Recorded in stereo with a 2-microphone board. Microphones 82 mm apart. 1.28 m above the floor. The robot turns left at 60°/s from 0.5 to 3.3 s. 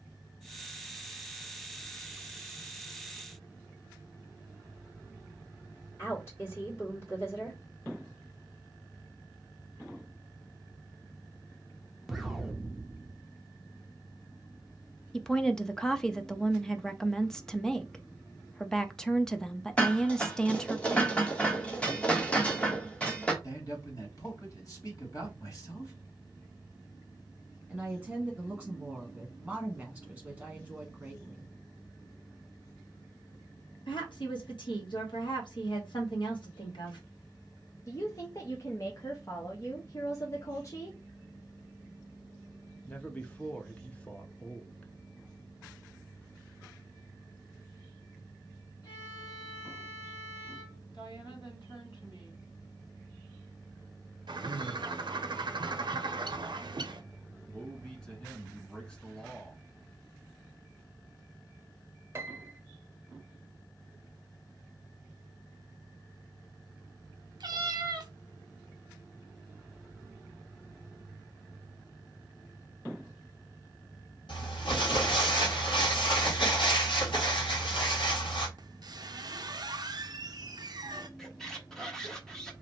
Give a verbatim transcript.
Out, is he? Boomed the visitor. He pointed to the coffee that the woman had recommenced to make. Her back turned to them, but Diana stamped her foot. Stand up in that pulpit and speak about myself? And I attended the Luxembourg with Modern Masters, which I enjoyed greatly. Perhaps he was fatigued, or perhaps he had something else to think of. Do you think that you can make her follow you, Heroes of the Colchi? Never before had he fought old. Diana then turned to me. Woe be to him who breaks the law.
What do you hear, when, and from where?
6.0 s a woman speaking: 35° left (ahead or behind), 1.7 m
12.1 s an explosion: centre (ahead or behind), 0.7 m
15.1 s a woman speaking: 5° left (ahead or behind), 0.5 m
19.8 s dishes clattering: 15° left (ahead or behind), 0.9 m
23.4 s a man speaking: 45° left (ahead or behind), 2 m
27.7 s a woman speaking: 5° right (ahead or behind), 1.2 m
33.9 s a woman speaking: 75° left (ahead or behind), 1.2 m
37.9 s a woman speaking: 40° left (ahead or behind), 0.7 m
42.9 s a man speaking: 15° left (ahead or behind), 0.8 m
48.8 s a violin: 45° left (ahead or behind), 2 m
50.9 s a woman speaking: 65° left (ahead or behind), 2 m
54.3 s a bird: 70° right (ahead or behind), 0.6 m
57.5 s a man speaking: 10° left (ahead or behind), 2 m
62.1 s a piano: 30° right (ahead or behind), 0.5 m
67.4 s a cat meowing: 55° right (ahead or behind), 0.9 m
74.3 s crumpling: 75° left (ahead or behind), 1.3 m
78.6 s a squeak: 55° right (ahead or behind), 0.6 m
81.2 s a squeak: 5° left (ahead or behind), 0.9 m